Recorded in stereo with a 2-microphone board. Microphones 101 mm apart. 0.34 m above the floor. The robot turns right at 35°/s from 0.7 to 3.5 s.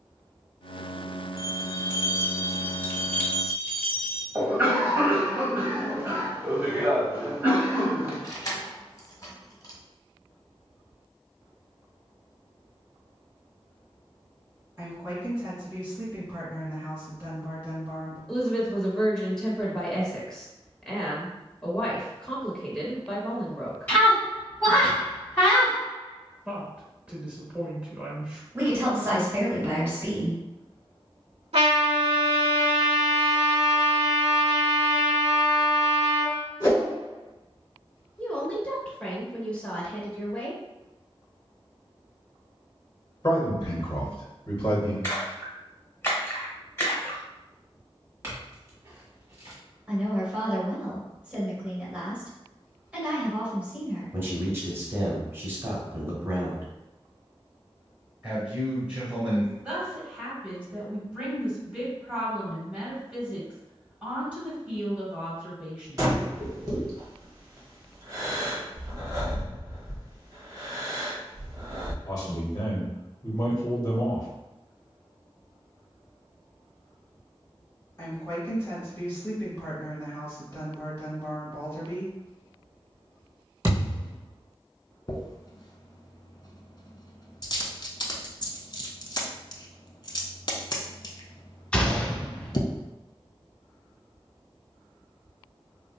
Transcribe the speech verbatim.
Obrigado. I'm quite content to be a sleeping partner in the house of Dunbar Dunbar. Elizabeth was a virgin tempered by Essex. Anne, a wife complicated by Bolingbroke. How? Why? How? Not to disappoint you, I'm sure. We could tell the size fairly by our speed. You only ducked, Frank, when you saw it headed your way. Try them, Pencroft, replied the... I know her father well, said Maclean at last, and I have often seen her. When she reached its stem, she stopped and looked round. Have you gentlemen... Thus it happens that we bring this big problem in metaphysics onto the field of observation. Possibly then we might hold them off. I'm quite content to be a sleeping partner in the house of Dunbar Dunbar and Balderby.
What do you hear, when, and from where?
1.4 s a bell: 95° left, 0.6 m; by 4.2 s 170° left, 0.6 m
4.3 s a cough: 20° right (ahead or behind), 1.5 m
8.2 s keys jangling: 35° left (ahead or behind), 1.1 m
14.8 s a woman speaking: 25° right (ahead or behind), 1.7 m
18.3 s a woman speaking: 5° left (ahead or behind), 0.9 m
23.9 s a scream: 15° left (ahead or behind), 0.8 m
26.4 s a woman speaking: 10° right (ahead or behind), 1.3 m
28.5 s a woman speaking: 25° right (ahead or behind), 1.5 m
31.5 s a trumpet: 85° right, 0.7 m
36.6 s a whoosh: 30° left (ahead or behind), 1.5 m
38.2 s a woman speaking: 10° left (ahead or behind), 0.9 m
43.2 s a man speaking: 35° left (ahead or behind), 1.1 m
45.0 s a splash: 25° left (ahead or behind), 0.9 m
48.2 s a clink: 30° right (ahead or behind), 1.4 m
49.9 s a woman speaking: 15° right (ahead or behind), 1.3 m
54.1 s a man speaking: 25° right (ahead or behind), 1.1 m
58.2 s a man speaking: 10° right (ahead or behind), 1.6 m
59.6 s a woman speaking: 10° right (ahead or behind), 2.0 m
66.0 s breathing: 35° right (ahead or behind), 1.0 m
72.0 s a man speaking: 40° left (ahead or behind), 1.0 m
78.0 s a woman speaking: 25° left (ahead or behind), 1.7 m
83.6 s a thud: 25° right (ahead or behind), 1.6 m
85.1 s a dropped coin: 45° left (ahead or behind), 0.5 m
91.7 s a gunshot: 10° left (ahead or behind), 0.6 m